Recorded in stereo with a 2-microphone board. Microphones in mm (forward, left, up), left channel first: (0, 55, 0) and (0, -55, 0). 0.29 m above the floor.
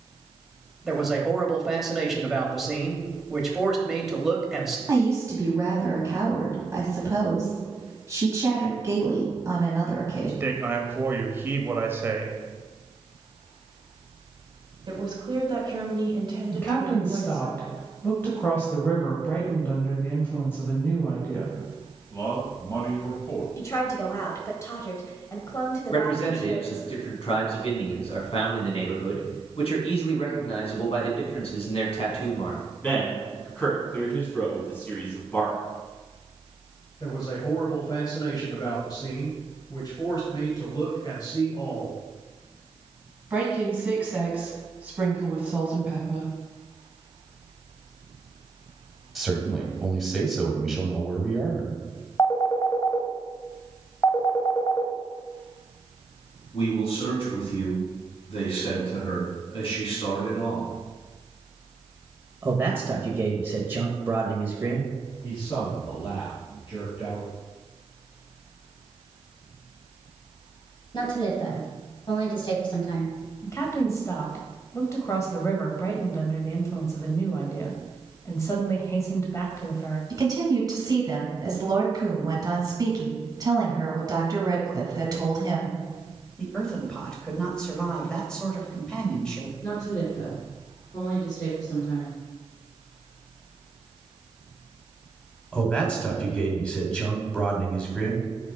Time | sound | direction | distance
0.8 | a man speaking | 5° right (ahead or behind) | 1.2 m
4.9 | a woman speaking | 25° right (ahead or behind) | 1.9 m
10.4 | a man speaking | 20° right (ahead or behind) | 1.0 m
14.9 | a woman speaking | 45° right (ahead or behind) | 2 m
16.5 | a woman speaking | 20° left (ahead or behind) | 1.6 m
22.1 | a man speaking | 25° left (ahead or behind) | 1.2 m
23.6 | a woman speaking | 25° left (ahead or behind) | 1.2 m
25.9 | a man speaking | 60° left (ahead or behind) | 2.5 m
32.8 | a man speaking | 15° left (ahead or behind) | 3 m
37.0 | a man speaking | 40° left (ahead or behind) | 1.6 m
43.3 | a woman speaking | 15° right (ahead or behind) | 2.5 m
49.1 | a man speaking | centre (ahead or behind) | 1.8 m
52.2 | a phone ringing | 30° left (ahead or behind) | 0.7 m
56.5 | a man speaking | 60° left (ahead or behind) | 3.5 m
62.4 | a man speaking | 20° right (ahead or behind) | 0.9 m
65.2 | a man speaking | 50° left (ahead or behind) | 3 m
70.9 | a woman speaking | 50° left (ahead or behind) | 2.5 m
73.4 | a woman speaking | 25° left (ahead or behind) | 1.6 m
80.1 | a woman speaking | 35° right (ahead or behind) | 1.7 m
86.4 | a woman speaking | 5° left (ahead or behind) | 1.6 m
89.6 | a woman speaking | 35° left (ahead or behind) | 3 m
95.5 | a man speaking | 10° left (ahead or behind) | 1.8 m